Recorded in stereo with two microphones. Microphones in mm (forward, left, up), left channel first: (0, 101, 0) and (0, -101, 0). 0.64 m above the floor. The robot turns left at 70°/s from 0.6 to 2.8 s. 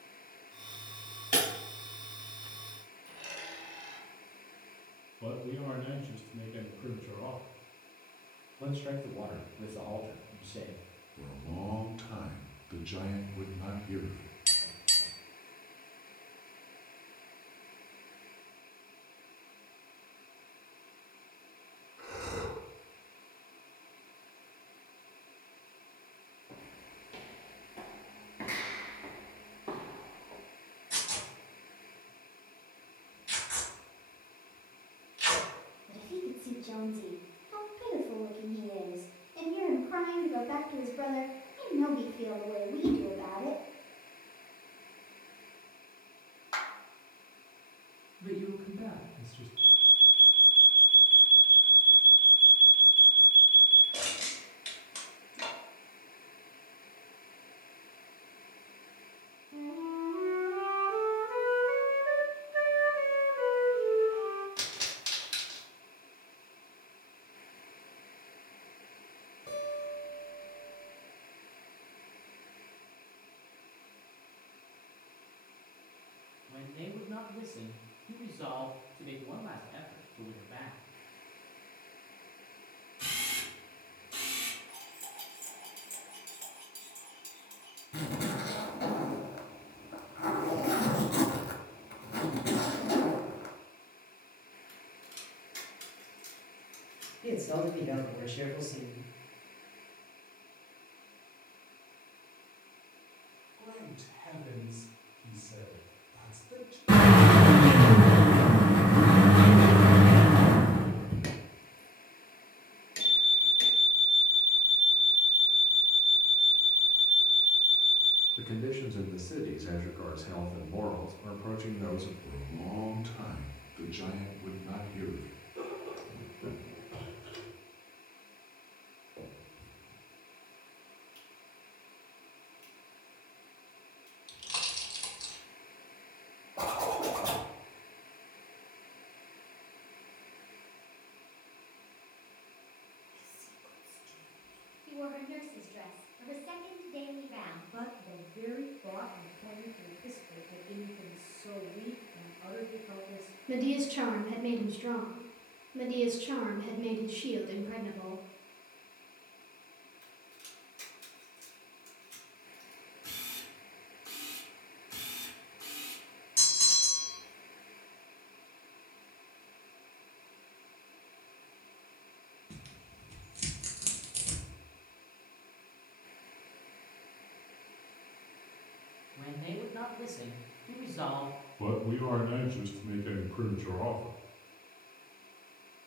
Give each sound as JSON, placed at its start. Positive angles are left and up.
{"t": 1.3, "sound": "breaking glass", "side_deg": 45, "distance_m": 1.3}
{"t": 3.0, "sound": "a dropped coin", "side_deg": -45, "distance_m": 1.4}
{"t": 5.2, "sound": "a man speaking", "side_deg": 35, "distance_m": 0.8}
{"t": 8.6, "sound": "a man speaking", "side_deg": -10, "distance_m": 1.0}
{"t": 11.2, "sound": "a man speaking", "side_deg": -5, "distance_m": 0.6}
{"t": 14.5, "sound": "tapping", "side_deg": 40, "distance_m": 0.6}
{"t": 22.0, "sound": "breathing", "side_deg": 0, "distance_m": 1.4}
{"t": 26.5, "sound": "footsteps", "side_deg": 35, "distance_m": 1.6}
{"t": 30.9, "sound": "tearing paper", "side_deg": -75, "distance_m": 1.3}
{"t": 35.9, "sound": "a woman speaking", "side_deg": 20, "distance_m": 0.7}
{"t": 42.8, "sound": "a whoosh", "side_deg": -30, "distance_m": 0.8}
{"t": 46.5, "sound": "a clap", "side_deg": 20, "distance_m": 1.0}
{"t": 48.2, "sound": "a woman speaking", "side_deg": 0, "distance_m": 1.9}
{"t": 49.6, "sound": "an alarm", "side_deg": 20, "distance_m": 1.2}
{"t": 53.9, "sound": "crushing", "side_deg": 40, "distance_m": 1.1}
{"t": 59.5, "sound": "a flute", "side_deg": -10, "distance_m": 0.6}
{"t": 64.6, "sound": "a pop", "side_deg": -20, "distance_m": 1.4}
{"t": 69.5, "sound": "a guitar", "side_deg": 75, "distance_m": 0.9}
{"t": 76.5, "sound": "a man speaking", "side_deg": -20, "distance_m": 0.7}
{"t": 83.0, "sound": "a camera shutter", "side_deg": 25, "distance_m": 1.1}
{"t": 84.7, "sound": "cutlery clinking", "side_deg": -65, "distance_m": 1.0}
{"t": 87.9, "sound": "a zipper", "side_deg": 60, "distance_m": 0.5}
{"t": 94.7, "sound": "a crack", "side_deg": -85, "distance_m": 1.2}
{"t": 97.2, "sound": "a man speaking", "side_deg": 45, "distance_m": 1.0}
{"t": 103.6, "sound": "a man speaking", "side_deg": -25, "distance_m": 1.2}
{"t": 106.9, "sound": "a drill", "side_deg": 20, "distance_m": 1.5}
{"t": 111.2, "sound": "chopping", "side_deg": 80, "distance_m": 0.5}
{"t": 113.0, "sound": "an alarm", "side_deg": 0, "distance_m": 1.3}
{"t": 118.4, "sound": "a man speaking", "side_deg": 20, "distance_m": 0.6}
{"t": 122.2, "sound": "a man speaking", "side_deg": -10, "distance_m": 1.1}
{"t": 125.5, "sound": "writing", "side_deg": -90, "distance_m": 0.7}
{"t": 129.2, "sound": "a finger snap", "side_deg": -65, "distance_m": 1.1}
{"t": 134.3, "sound": "a pop", "side_deg": 20, "distance_m": 0.6}
{"t": 136.6, "sound": "a zipper", "side_deg": -20, "distance_m": 0.7}
{"t": 143.1, "sound": "whispering", "side_deg": 35, "distance_m": 1.4}
{"t": 144.9, "sound": "a woman speaking", "side_deg": -45, "distance_m": 1.1}
{"t": 147.7, "sound": "a woman speaking", "side_deg": -30, "distance_m": 1.4}
{"t": 153.5, "sound": "a woman speaking", "side_deg": -45, "distance_m": 0.7}
{"t": 160.0, "sound": "a crack", "side_deg": -40, "distance_m": 1.3}
{"t": 163.0, "sound": "a camera shutter", "side_deg": 15, "distance_m": 0.6}
{"t": 166.4, "sound": "a bell", "side_deg": 10, "distance_m": 0.7}
{"t": 172.5, "sound": "tearing paper", "side_deg": -35, "distance_m": 0.6}
{"t": 179.2, "sound": "a man speaking", "side_deg": 15, "distance_m": 0.8}
{"t": 181.6, "sound": "a man speaking", "side_deg": 25, "distance_m": 0.8}